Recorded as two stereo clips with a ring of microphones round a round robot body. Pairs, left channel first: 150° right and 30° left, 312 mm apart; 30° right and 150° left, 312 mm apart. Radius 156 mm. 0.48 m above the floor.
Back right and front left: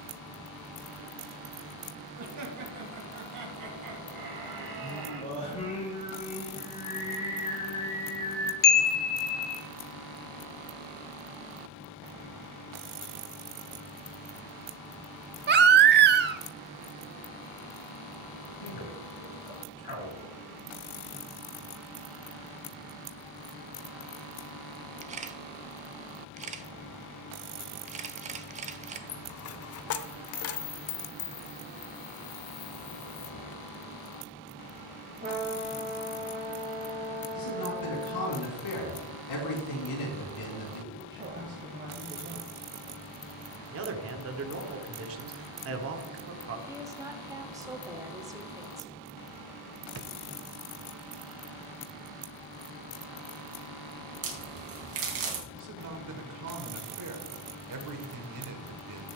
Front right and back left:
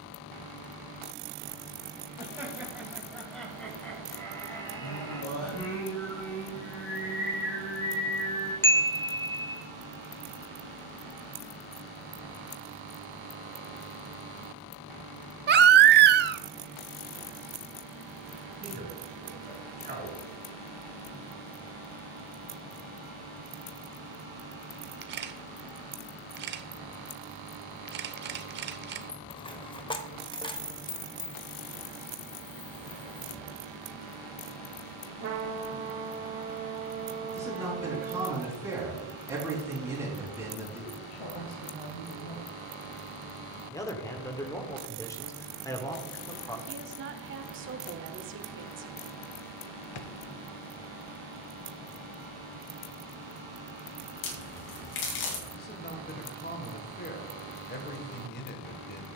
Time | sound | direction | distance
2.2 | laughter | 70° left | 3 m
4.8 | singing | 80° right | 6 m
8.6 | a chime | 110° right | 0.7 m
15.5 | a baby crying | 90° left | 0.7 m
18.6 | a man speaking | 145° right | 6 m
25.0 | a camera shutter | 95° left | 0.9 m
29.1 | a dropped coin | 105° right | 0.8 m
35.2 | a trumpet | 95° left | 3.5 m
37.4 | a man speaking | 130° right | 5 m
41.0 | a woman speaking | 25° right | 2 m
43.7 | a man speaking | 45° left | 1.5 m
46.7 | a woman speaking | 110° left | 1.4 m
50.0 | a drawer | 20° right | 0.8 m
54.2 | a crack | 20° right | 3.5 m
55.6 | a man speaking | 25° left | 2 m